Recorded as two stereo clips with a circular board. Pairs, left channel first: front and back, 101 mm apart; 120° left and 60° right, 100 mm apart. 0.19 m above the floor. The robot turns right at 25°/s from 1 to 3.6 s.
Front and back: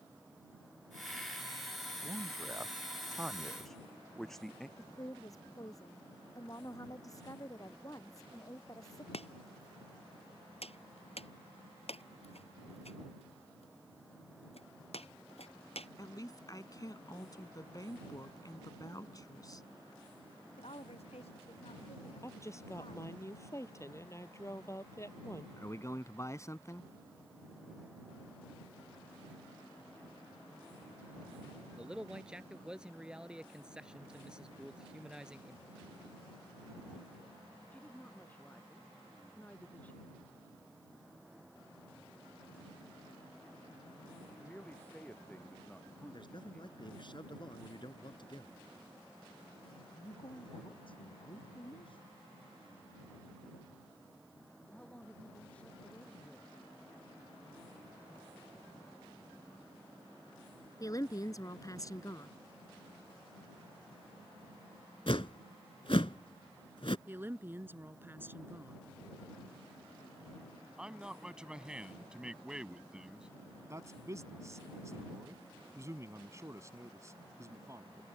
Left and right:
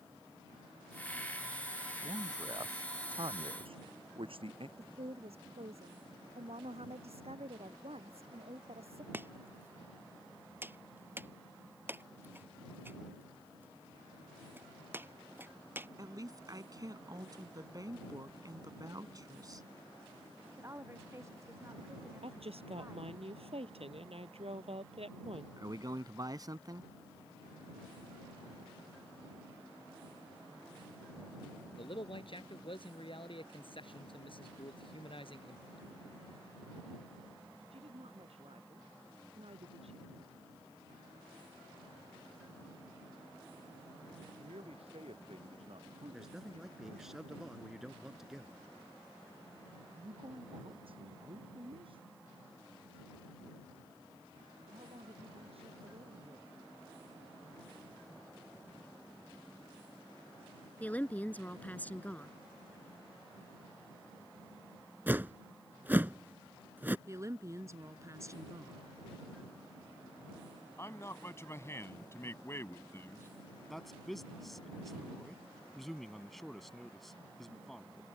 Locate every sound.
2.0 s a man speaking: 125° right; by 4.7 s 85° right
4.8 s a woman speaking: 55° right
9.1 s chopping: 10° left
16.0 s a woman speaking: 30° right
20.6 s a woman speaking: straight ahead
22.2 s a woman speaking: 60° right
25.6 s a man speaking: 40° right
31.8 s a man speaking: 100° left
37.7 s a woman speaking: 75° right
44.4 s a man speaking: 75° right
46.1 s a man speaking: 25° left
49.9 s a woman speaking: 30° right
54.7 s a man speaking: 75° right
60.8 s a woman speaking: 50° left
65.1 s a whoosh: 10° left
67.1 s a woman speaking: 115° right
70.8 s a man speaking: 110° left
73.7 s a man speaking: 155° right